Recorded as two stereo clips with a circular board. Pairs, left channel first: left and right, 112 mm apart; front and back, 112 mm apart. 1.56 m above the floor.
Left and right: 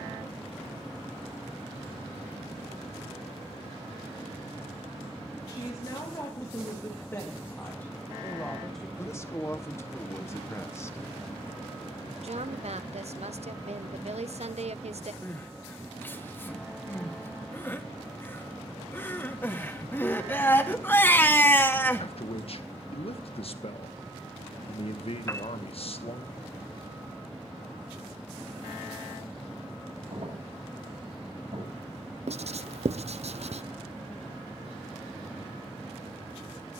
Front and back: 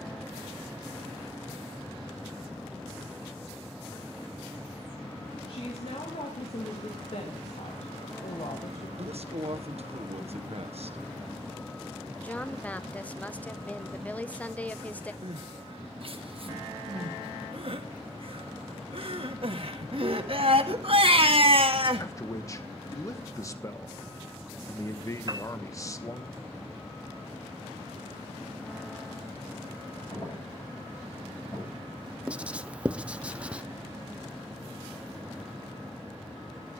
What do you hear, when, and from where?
5.5 s a woman speaking: 35° left, 3 m; by 8.9 s straight ahead, 1.7 m
9.0 s a man speaking: 155° left, 1.2 m
12.2 s a woman speaking: 75° right, 0.8 m
15.2 s crying: 160° left, 1.4 m
22.0 s a man speaking: 60° left, 1.3 m
25.3 s a piano: 145° left, 0.7 m
30.0 s a crack: 65° right, 9 m
32.3 s writing: 100° right, 0.6 m